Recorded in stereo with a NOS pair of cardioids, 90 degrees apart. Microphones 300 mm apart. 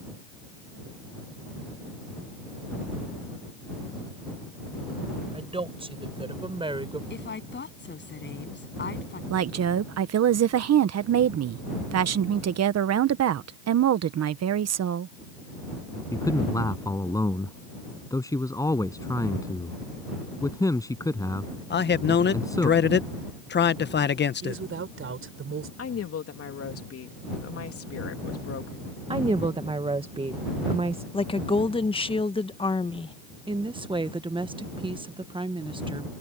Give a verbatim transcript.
I don't see the good of America. If I thought so, said Ames, I'd find... Like Job, I feel as if a hand had made me, fashioned me together round about, and molded my very soul. She couldn't laugh all alone, though she was always trying to. With him she could have. I have known it, so, dreaded it, tried to fight against it. It is without doubt the most... I nibbled at my roast beef, but my spirit was broken. I nibbled at my roast beef, but my... Like a golden shielded army. In this way, the domestic peace of the Prime Minister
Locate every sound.
5.3 s a woman speaking: 20° right; by 7.0 s 15° right
7.1 s a woman speaking: 35° left
9.3 s a woman speaking: 55° right
16.1 s a man speaking: 10° left
21.7 s a man speaking: 35° left
24.4 s a woman speaking: 45° right
25.8 s a woman speaking: 50° left
29.1 s a woman speaking: 20° right
31.1 s a woman speaking: 20° left
33.5 s a woman speaking: 15° right